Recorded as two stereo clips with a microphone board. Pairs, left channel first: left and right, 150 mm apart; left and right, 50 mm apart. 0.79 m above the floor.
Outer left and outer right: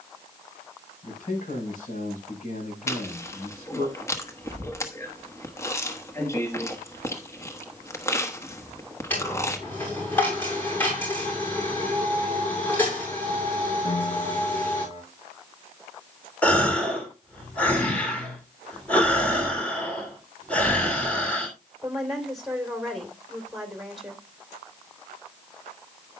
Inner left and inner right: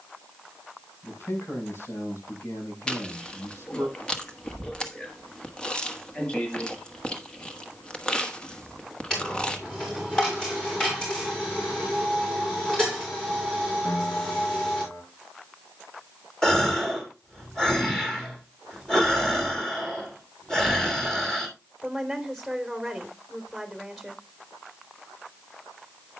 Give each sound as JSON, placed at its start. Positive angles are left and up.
{"t": 1.0, "sound": "a man speaking", "side_deg": 70, "distance_m": 5.5}
{"t": 2.9, "sound": "chewing", "side_deg": 20, "distance_m": 1.2}
{"t": 9.1, "sound": "a dropped coin", "side_deg": 15, "distance_m": 6.0}
{"t": 13.8, "sound": "a piano", "side_deg": 55, "distance_m": 4.5}
{"t": 16.4, "sound": "a gasp", "side_deg": 10, "distance_m": 2.5}
{"t": 21.8, "sound": "a woman speaking", "side_deg": 0, "distance_m": 3.0}